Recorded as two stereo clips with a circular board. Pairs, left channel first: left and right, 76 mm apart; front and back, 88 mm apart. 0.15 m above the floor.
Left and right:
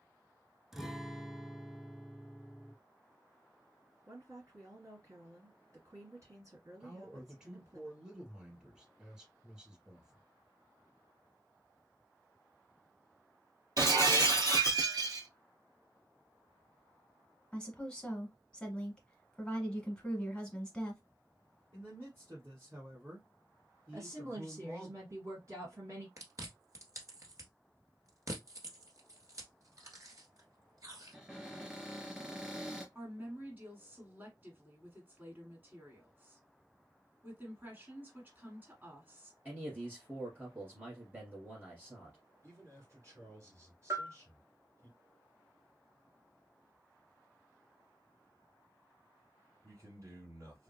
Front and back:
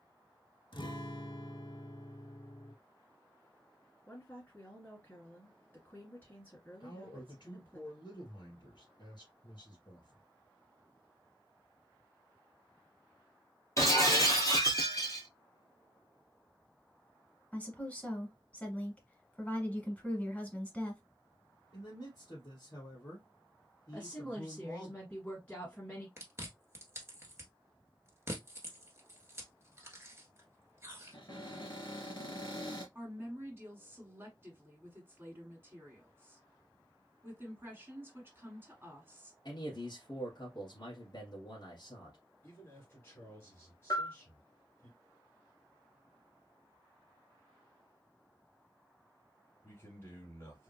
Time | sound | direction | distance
0.7 | a guitar | 5° right | 0.5 m
4.1 | a woman speaking | 60° right | 2.5 m
6.8 | a man speaking | 10° right | 2.5 m
13.8 | breaking glass | 55° right | 1.4 m
17.5 | a woman speaking | 35° left | 1.1 m
21.7 | a man speaking | 40° right | 2.0 m
23.9 | a woman speaking | 65° right | 2.5 m
26.2 | chewing | 125° right | 1.2 m
31.1 | a cupboard door | 10° right | 2 m
33.0 | a woman speaking | 135° right | 1.5 m
39.5 | a man speaking | 25° right | 2 m
42.4 | a man speaking | 50° right | 2.5 m
43.9 | a bell | 40° right | 0.7 m
49.6 | a man speaking | 55° right | 2.5 m